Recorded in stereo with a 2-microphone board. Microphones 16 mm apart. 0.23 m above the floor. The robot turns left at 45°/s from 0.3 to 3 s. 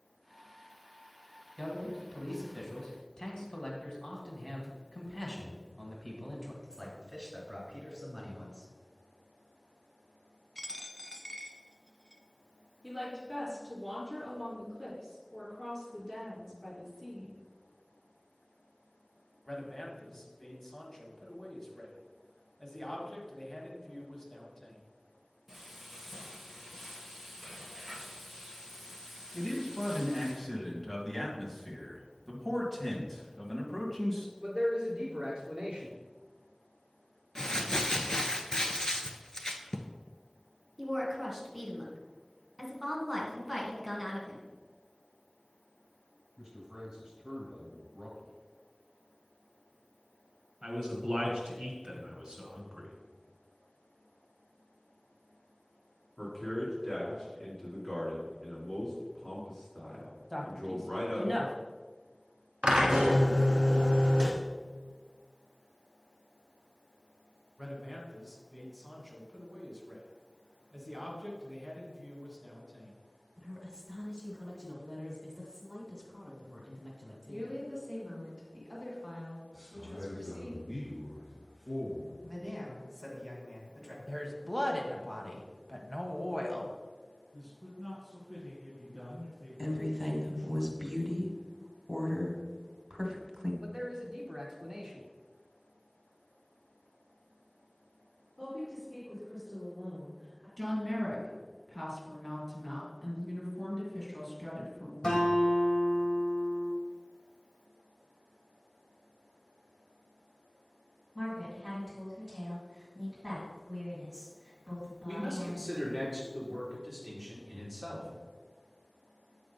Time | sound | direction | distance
1.6 | a man speaking | 160° left | 1.5 m
6.6 | a man speaking | 45° right (ahead or behind) | 2.5 m
10.6 | a dropped coin | 50° left (ahead or behind) | 0.7 m
12.8 | a woman speaking | 20° left (ahead or behind) | 3 m
19.5 | a man speaking | 35° left (ahead or behind) | 1.3 m
25.5 | frying | 15° right (ahead or behind) | 2 m
29.3 | a man speaking | 10° left (ahead or behind) | 1.5 m
34.4 | a man speaking | 50° right (ahead or behind) | 2.5 m
37.4 | crumpling | 40° left (ahead or behind) | 0.7 m
40.8 | a woman speaking | 5° right (ahead or behind) | 1.8 m
46.4 | a man speaking | 30° right (ahead or behind) | 1.7 m
50.6 | a man speaking | 60° right (ahead or behind) | 2.0 m
56.2 | a man speaking | 25° left (ahead or behind) | 3 m
60.3 | a man speaking | 15° left (ahead or behind) | 1.2 m
62.6 | a drill | 55° right (ahead or behind) | 1.4 m
67.6 | a man speaking | 15° right (ahead or behind) | 1.9 m
73.4 | a woman speaking | 35° right (ahead or behind) | 1.2 m
77.3 | a woman speaking | 40° right (ahead or behind) | 2 m
79.5 | a man speaking | 10° right (ahead or behind) | 2.5 m
82.2 | a man speaking | 35° left (ahead or behind) | 1.8 m
84.1 | a woman speaking | 10° right (ahead or behind) | 1.0 m
87.3 | a man speaking | centre (ahead or behind) | 2.5 m
89.6 | a woman speaking | 40° right (ahead or behind) | 1.2 m
93.6 | a man speaking | 25° right (ahead or behind) | 1.0 m
98.4 | a woman speaking | 35° left (ahead or behind) | 2.5 m
100.6 | a woman speaking | 20° right (ahead or behind) | 3 m
105.0 | a guitar | 55° left (ahead or behind) | 2 m
111.2 | a woman speaking | 30° right (ahead or behind) | 2 m
115.0 | a man speaking | 5° right (ahead or behind) | 3.5 m